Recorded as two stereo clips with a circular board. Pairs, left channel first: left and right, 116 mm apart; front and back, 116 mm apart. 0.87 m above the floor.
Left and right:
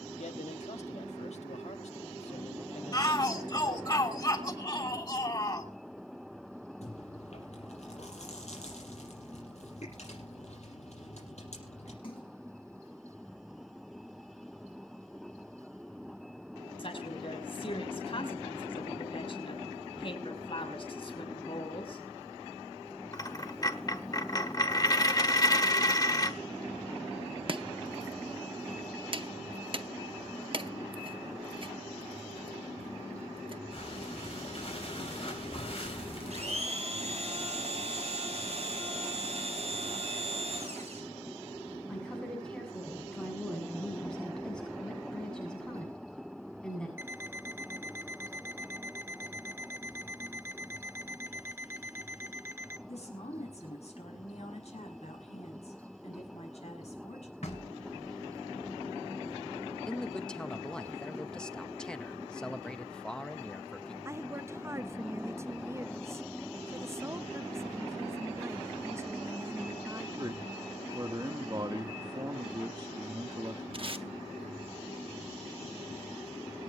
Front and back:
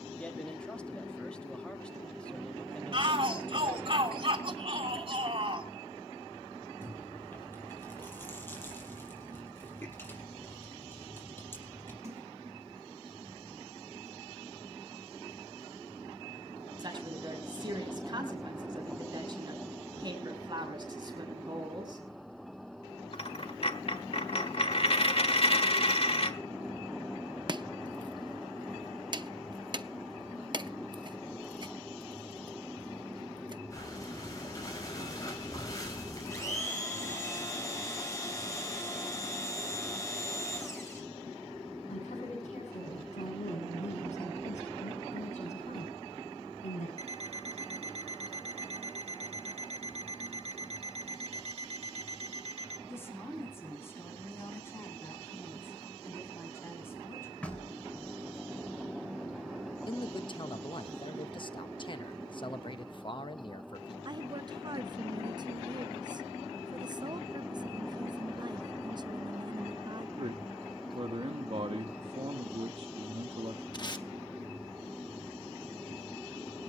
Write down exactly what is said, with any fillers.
Yet they entrusted at first to a harvesting concern. Oh, oh, oh, oh, oh, oh. Such were the serious consequences of the invention of paper flowers to swim in bowls. Town of Blythe, there lived a stout tenor, celebrated far and near for people. I had worked hard for nearly two years, for the sole purpose of increasing life eventually in the body. Three, whether in the body, the form of which is an intellectual.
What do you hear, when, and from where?
0.2 s a man speaking: 80° left, 1.3 m
2.9 s a shout: 140° left, 3 m
6.8 s chewing: 70° left, 5.5 m
12.0 s a splash: 120° left, 1.6 m
16.8 s a woman speaking: 125° left, 6.5 m
23.1 s a dropped coin: 35° left, 1.4 m
27.5 s chopping: 130° right, 0.6 m
33.7 s breathing: 60° left, 5.5 m
36.3 s a blender: 65° right, 5.5 m
41.9 s a woman speaking: 5° left, 7.5 m
47.0 s an alarm clock: 160° right, 0.9 m
52.9 s a woman speaking: 70° left, 5.5 m
57.4 s knocking: 80° left, 3 m
59.9 s a man speaking: 10° left, 0.9 m
64.0 s a woman speaking: 150° right, 0.5 m
70.2 s a man speaking: 145° right, 0.9 m
73.7 s tape being pulled: 50° right, 0.9 m